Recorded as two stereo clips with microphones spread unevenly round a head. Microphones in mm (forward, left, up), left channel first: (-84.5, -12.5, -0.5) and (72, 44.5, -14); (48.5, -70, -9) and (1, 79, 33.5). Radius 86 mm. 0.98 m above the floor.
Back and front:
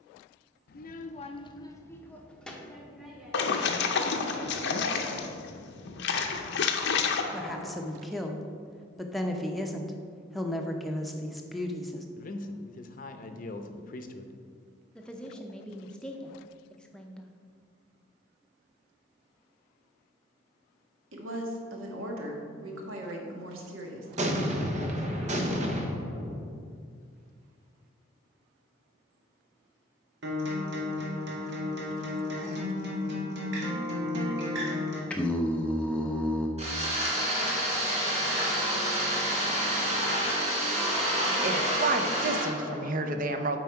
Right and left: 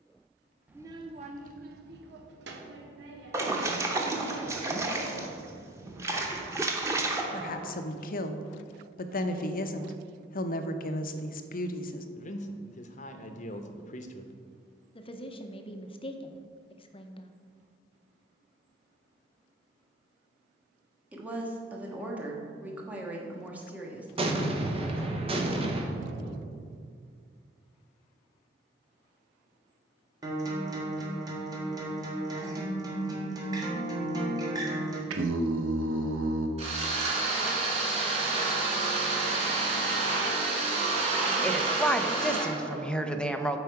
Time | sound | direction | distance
0.7 | a child speaking | straight behind | 0.5 m
3.3 | a splash | 170° right | 0.7 m
7.3 | a woman speaking | 70° right | 0.6 m
12.2 | a man speaking | 115° right | 0.6 m
14.9 | a woman speaking | 70° right | 0.6 m
21.1 | a woman speaking | 25° left | 1.3 m
24.2 | an explosion | 50° left | 1.0 m
30.2 | a guitar | 40° left | 1.5 m
35.1 | singing | 115° left | 0.8 m
36.6 | sawing | 70° left | 2 m
41.4 | a woman speaking | straight ahead | 0.5 m